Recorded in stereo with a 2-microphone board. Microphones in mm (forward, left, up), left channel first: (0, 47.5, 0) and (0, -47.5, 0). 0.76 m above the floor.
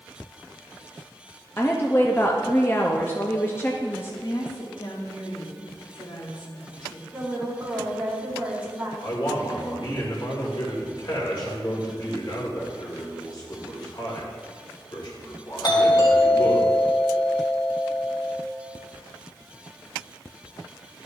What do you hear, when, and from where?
1.6 s a woman speaking: 25° left (ahead or behind), 0.7 m
4.2 s a woman speaking: 55° left (ahead or behind), 1.8 m
7.1 s a woman speaking: 15° right (ahead or behind), 3 m
9.0 s a man speaking: 50° left (ahead or behind), 2.5 m
15.6 s a doorbell: 50° left (ahead or behind), 2.5 m